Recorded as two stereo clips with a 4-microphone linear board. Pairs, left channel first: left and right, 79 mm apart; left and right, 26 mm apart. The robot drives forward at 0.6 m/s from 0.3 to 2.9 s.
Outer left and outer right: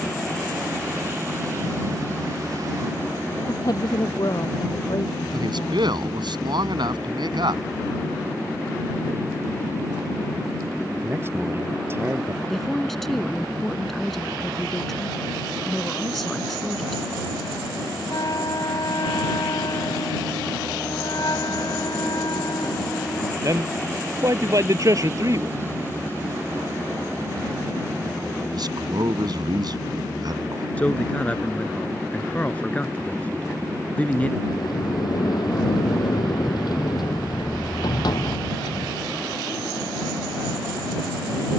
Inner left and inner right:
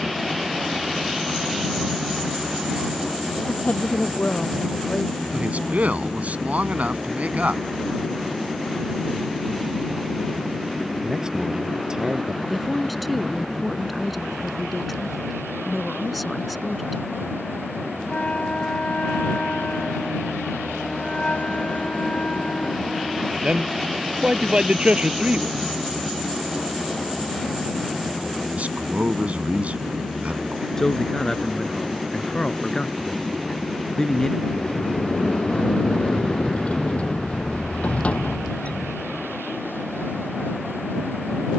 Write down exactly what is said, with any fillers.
Подвижный well. Great. His bill was long enough to make up. Next morning, tired but they formed two important items of everyday traffic, and they were also exploded. Then why'd you find the treasure three way? It was Clover's reason for that point. Josie got up and went home, and Carl forgot to go to the gym, leaving it.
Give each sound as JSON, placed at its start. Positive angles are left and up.
{"t": 3.5, "sound": "a woman speaking", "side_deg": 55}
{"t": 5.3, "sound": "a man speaking", "side_deg": -70}
{"t": 11.0, "sound": "a man speaking", "side_deg": -30}
{"t": 12.5, "sound": "a woman speaking", "side_deg": 0}
{"t": 18.1, "sound": "a flute", "side_deg": 60}
{"t": 23.4, "sound": "a man speaking", "side_deg": -45}
{"t": 28.5, "sound": "a man speaking", "side_deg": -60}
{"t": 30.8, "sound": "a man speaking", "side_deg": 20}
{"t": 34.4, "sound": "a sliding door", "side_deg": 60}